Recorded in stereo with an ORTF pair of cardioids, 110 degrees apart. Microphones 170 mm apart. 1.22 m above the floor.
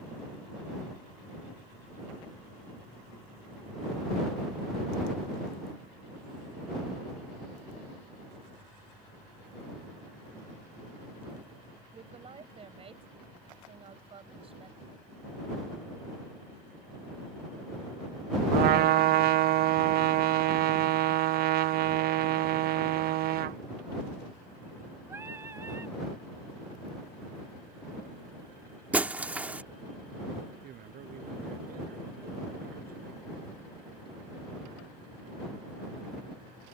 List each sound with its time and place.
11.9 s a woman speaking: 35° right
18.5 s a trumpet: 65° right
25.1 s singing: 15° right
28.9 s breaking glass: 10° right
30.6 s a man speaking: 60° right